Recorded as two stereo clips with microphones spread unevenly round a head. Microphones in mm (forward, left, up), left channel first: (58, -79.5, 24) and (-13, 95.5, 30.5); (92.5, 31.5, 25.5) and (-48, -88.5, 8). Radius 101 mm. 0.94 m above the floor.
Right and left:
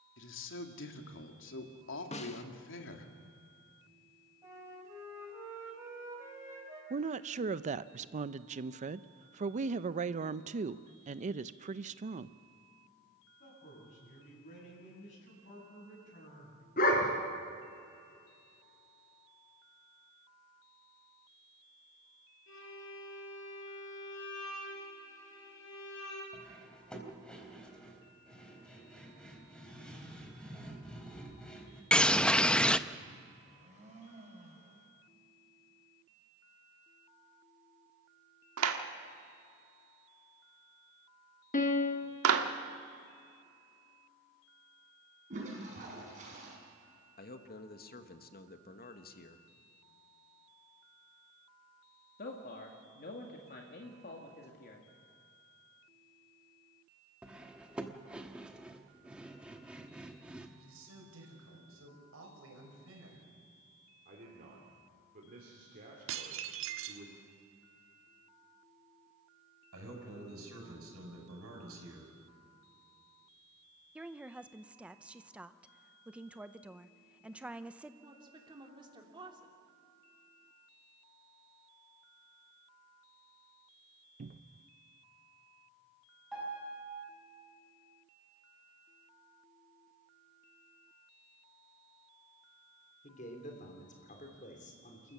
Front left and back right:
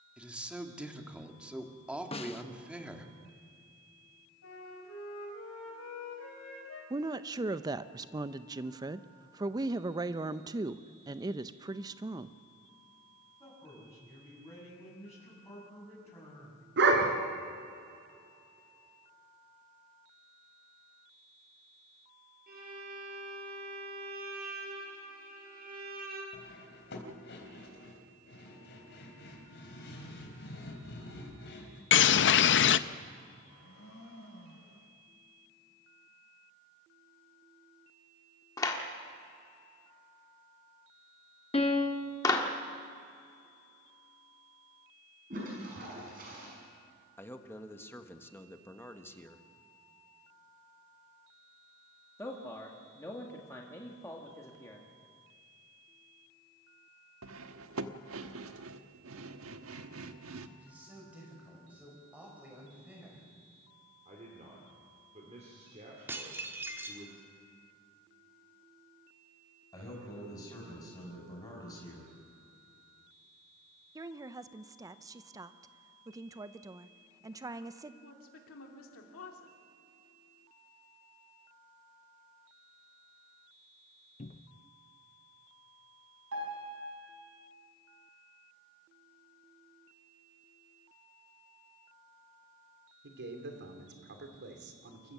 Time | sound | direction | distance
0.2 | a man speaking | 55° right | 2 m
2.1 | a snare drum | 20° right | 1.3 m
4.4 | a flute | 40° left | 5.5 m
6.9 | a woman speaking | 160° left | 0.5 m
13.4 | a man speaking | 35° right | 7.5 m
16.8 | a dog barking | 115° right | 3 m
22.5 | a violin | 100° right | 5.5 m
26.3 | cutlery clinking | 20° left | 4 m
31.9 | a bird | 15° left | 0.6 m
33.4 | a blender | 60° left | 5 m
38.6 | a clap | 115° left | 1.5 m
41.5 | a piano | 20° right | 1.5 m
45.3 | a toilet flushing | 165° left | 5.5 m
47.2 | a man speaking | 40° right | 1.4 m
52.2 | a man speaking | 35° right | 2 m
57.2 | cutlery clinking | 165° right | 1.0 m
60.6 | a man speaking | 135° left | 5 m
64.0 | a man speaking | 160° left | 3 m
66.1 | dishes clattering | 140° left | 1.4 m
69.7 | a man speaking | 115° left | 5.5 m
74.0 | a woman speaking | 165° right | 0.7 m
78.0 | a woman speaking | 45° left | 3 m
84.2 | a cupboard door | 85° left | 0.6 m
86.3 | a piano | 160° right | 6 m
93.0 | a man speaking | 120° right | 3 m